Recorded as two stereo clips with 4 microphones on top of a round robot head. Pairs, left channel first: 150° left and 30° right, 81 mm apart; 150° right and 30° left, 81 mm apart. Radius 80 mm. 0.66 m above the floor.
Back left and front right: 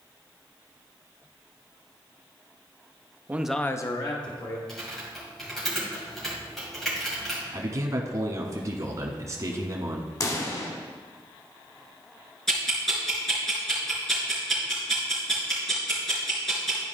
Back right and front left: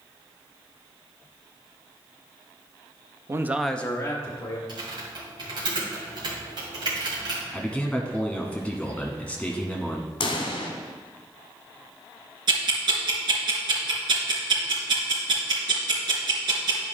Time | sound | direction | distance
3.3 | a man speaking | 20° left | 0.6 m
4.7 | typing on a keyboard | 60° left | 2.5 m
7.5 | a man speaking | 65° right | 1.1 m
10.2 | a pop | 165° right | 1.1 m
12.5 | ticking | 65° left | 3 m